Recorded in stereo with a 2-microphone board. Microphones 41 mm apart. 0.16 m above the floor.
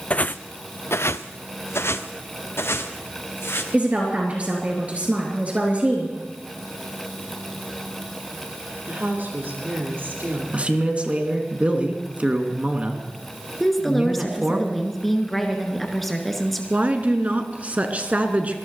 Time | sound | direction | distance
0.1 | footsteps | 30° left (ahead or behind) | 0.5 m
3.7 | a woman speaking | 35° right (ahead or behind) | 3 m
8.9 | a woman speaking | 55° right (ahead or behind) | 4.5 m
10.5 | a man speaking | 30° right (ahead or behind) | 1.9 m
13.6 | a woman speaking | centre (ahead or behind) | 2.5 m
16.7 | a woman speaking | 35° right (ahead or behind) | 1.6 m